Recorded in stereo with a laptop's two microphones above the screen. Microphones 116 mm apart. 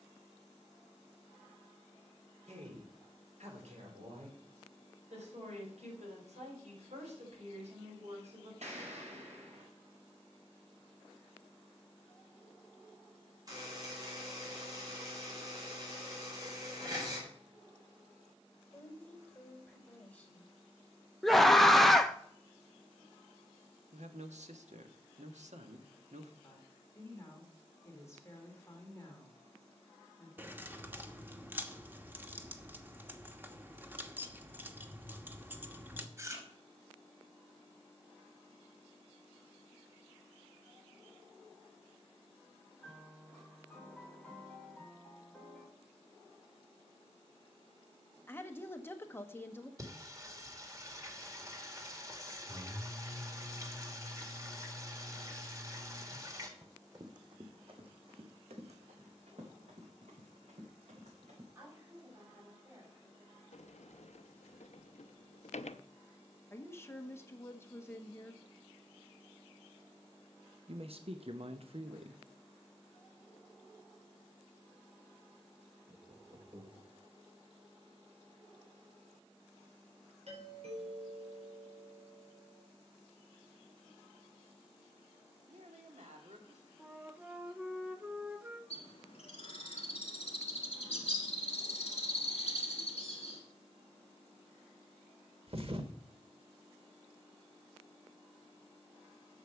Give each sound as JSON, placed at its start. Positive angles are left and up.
{"t": 2.5, "sound": "a man speaking", "side_deg": -75, "distance_m": 3.5}
{"t": 5.1, "sound": "a woman speaking", "side_deg": -75, "distance_m": 6.0}
{"t": 8.6, "sound": "an explosion", "side_deg": -75, "distance_m": 5.5}
{"t": 13.5, "sound": "a buzzer", "side_deg": -35, "distance_m": 4.0}
{"t": 18.7, "sound": "a woman speaking", "side_deg": 10, "distance_m": 3.0}
{"t": 21.2, "sound": "a scream", "side_deg": 0, "distance_m": 0.5}
{"t": 23.9, "sound": "a man speaking", "side_deg": -80, "distance_m": 1.3}
{"t": 26.4, "sound": "a woman speaking", "side_deg": 25, "distance_m": 2.5}
{"t": 30.4, "sound": "keys jangling", "side_deg": -15, "distance_m": 1.1}
{"t": 36.2, "sound": "chewing", "side_deg": -25, "distance_m": 4.0}
{"t": 42.8, "sound": "a piano", "side_deg": 5, "distance_m": 2.5}
{"t": 48.3, "sound": "a woman speaking", "side_deg": 20, "distance_m": 0.9}
{"t": 49.8, "sound": "singing", "side_deg": -30, "distance_m": 2.0}
{"t": 56.6, "sound": "running footsteps", "side_deg": -25, "distance_m": 3.0}
{"t": 61.5, "sound": "a woman speaking", "side_deg": -25, "distance_m": 5.0}
{"t": 63.5, "sound": "a sliding door", "side_deg": 75, "distance_m": 0.5}
{"t": 66.5, "sound": "a woman speaking", "side_deg": 20, "distance_m": 1.0}
{"t": 70.7, "sound": "a man speaking", "side_deg": -60, "distance_m": 0.6}
{"t": 75.9, "sound": "laughter", "side_deg": -50, "distance_m": 1.5}
{"t": 80.3, "sound": "a doorbell", "side_deg": -70, "distance_m": 4.0}
{"t": 85.5, "sound": "a woman speaking", "side_deg": -80, "distance_m": 1.8}
{"t": 86.8, "sound": "a flute", "side_deg": -15, "distance_m": 0.8}
{"t": 88.7, "sound": "a bird", "side_deg": 60, "distance_m": 2.0}
{"t": 95.5, "sound": "a thud", "side_deg": -55, "distance_m": 1.0}